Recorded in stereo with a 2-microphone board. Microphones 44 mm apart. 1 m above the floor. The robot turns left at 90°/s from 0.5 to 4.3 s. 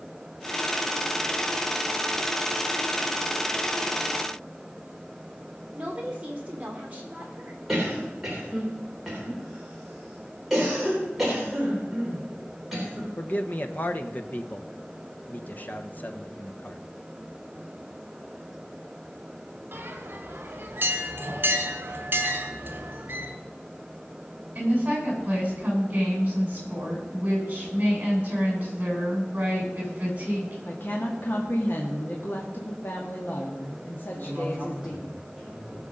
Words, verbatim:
Nobody seems to know how she got hurt. Forgive me at parting, good people, Mitya shouted suddenly from the cart. In the second place come games and sport, which may enter into their right if fatigue. I cannot comprehend the neglect of a family life in such days as these.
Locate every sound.
5.7 s a woman speaking: 30° right (ahead or behind), 3.5 m
7.7 s a cough: 10° right (ahead or behind), 3 m
13.2 s a man speaking: 40° left (ahead or behind), 1.1 m
19.7 s a bell: 50° right (ahead or behind), 2 m
24.6 s a woman speaking: 30° right (ahead or behind), 7.5 m
30.7 s a woman speaking: 50° left (ahead or behind), 1.8 m
34.1 s a man speaking: 10° right (ahead or behind), 8.5 m